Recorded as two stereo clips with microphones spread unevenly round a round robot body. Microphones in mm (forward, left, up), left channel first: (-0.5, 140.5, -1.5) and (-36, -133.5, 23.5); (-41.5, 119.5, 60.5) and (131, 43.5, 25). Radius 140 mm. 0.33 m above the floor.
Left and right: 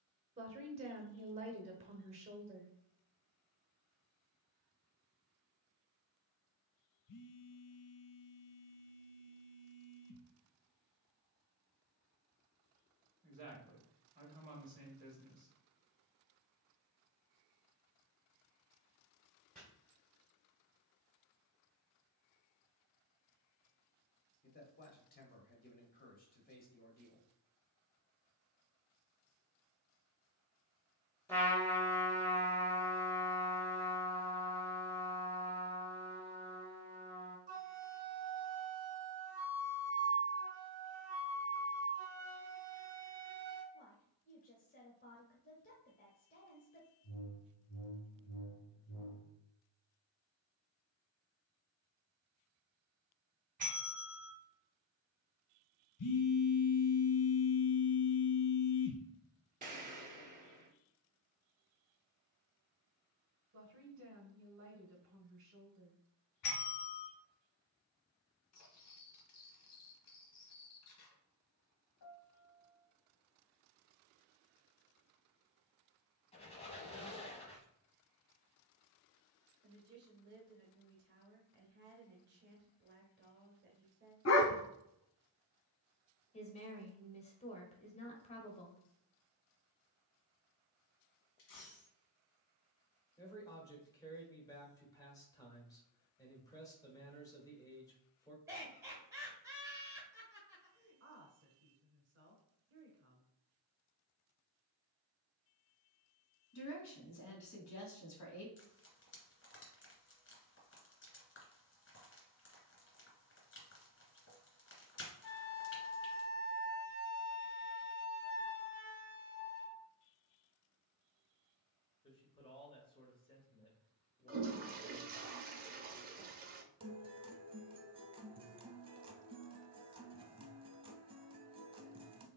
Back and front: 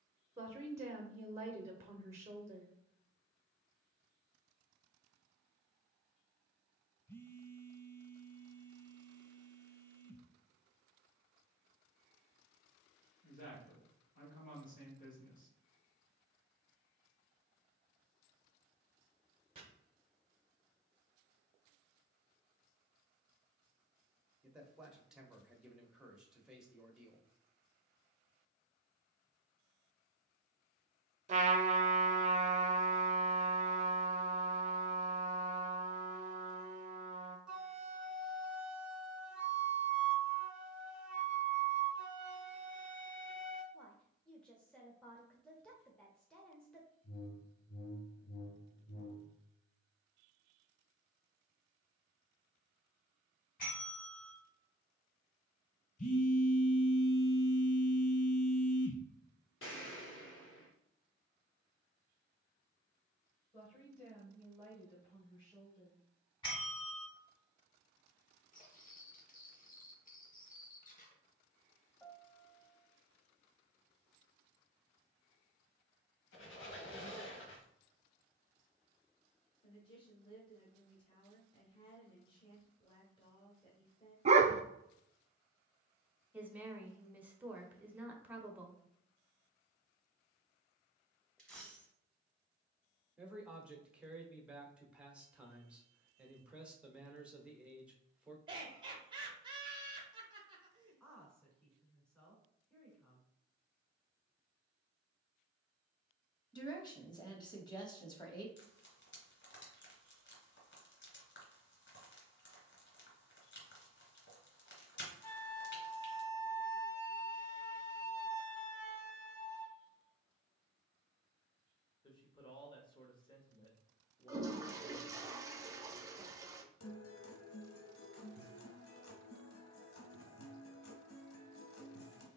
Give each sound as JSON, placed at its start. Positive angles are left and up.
{"t": 0.4, "sound": "a woman speaking", "azimuth_deg": -50, "distance_m": 0.9}
{"t": 7.1, "sound": "a phone buzzing", "azimuth_deg": 75, "distance_m": 0.5}
{"t": 13.2, "sound": "a woman speaking", "azimuth_deg": -155, "distance_m": 1.9}
{"t": 19.6, "sound": "chopping", "azimuth_deg": 5, "distance_m": 1.3}
{"t": 24.4, "sound": "a man speaking", "azimuth_deg": 50, "distance_m": 1.4}
{"t": 31.3, "sound": "a trumpet", "azimuth_deg": 5, "distance_m": 0.9}
{"t": 37.5, "sound": "a flute", "azimuth_deg": -75, "distance_m": 0.9}
{"t": 43.7, "sound": "a woman speaking", "azimuth_deg": 60, "distance_m": 1.0}
{"t": 47.0, "sound": "a whoosh", "azimuth_deg": 115, "distance_m": 1.5}
{"t": 53.6, "sound": "a bell", "azimuth_deg": -155, "distance_m": 1.8}
{"t": 56.0, "sound": "a phone buzzing", "azimuth_deg": 105, "distance_m": 0.9}
{"t": 59.6, "sound": "an explosion", "azimuth_deg": -160, "distance_m": 2.0}
{"t": 63.5, "sound": "a woman speaking", "azimuth_deg": -135, "distance_m": 1.7}
{"t": 66.4, "sound": "a bell", "azimuth_deg": 90, "distance_m": 2.0}
{"t": 68.5, "sound": "cutlery clinking", "azimuth_deg": 105, "distance_m": 1.2}
{"t": 72.0, "sound": "a piano", "azimuth_deg": 75, "distance_m": 1.6}
{"t": 76.3, "sound": "a squeak", "azimuth_deg": 150, "distance_m": 1.2}
{"t": 79.6, "sound": "a woman speaking", "azimuth_deg": -135, "distance_m": 1.2}
{"t": 84.2, "sound": "a dog barking", "azimuth_deg": 35, "distance_m": 0.8}
{"t": 86.3, "sound": "a woman speaking", "azimuth_deg": 40, "distance_m": 1.2}
{"t": 91.4, "sound": "a dropped coin", "azimuth_deg": 70, "distance_m": 1.4}
{"t": 93.2, "sound": "a man speaking", "azimuth_deg": 30, "distance_m": 1.3}
{"t": 98.5, "sound": "laughter", "azimuth_deg": -15, "distance_m": 1.1}
{"t": 101.0, "sound": "a woman speaking", "azimuth_deg": -105, "distance_m": 1.7}
{"t": 106.5, "sound": "a woman speaking", "azimuth_deg": 85, "distance_m": 1.9}
{"t": 108.6, "sound": "frying", "azimuth_deg": 130, "distance_m": 1.8}
{"t": 115.2, "sound": "a flute", "azimuth_deg": 80, "distance_m": 1.6}
{"t": 122.0, "sound": "a man speaking", "azimuth_deg": 100, "distance_m": 1.1}
{"t": 124.3, "sound": "a toilet flushing", "azimuth_deg": -60, "distance_m": 0.5}
{"t": 126.8, "sound": "a guitar", "azimuth_deg": -170, "distance_m": 0.6}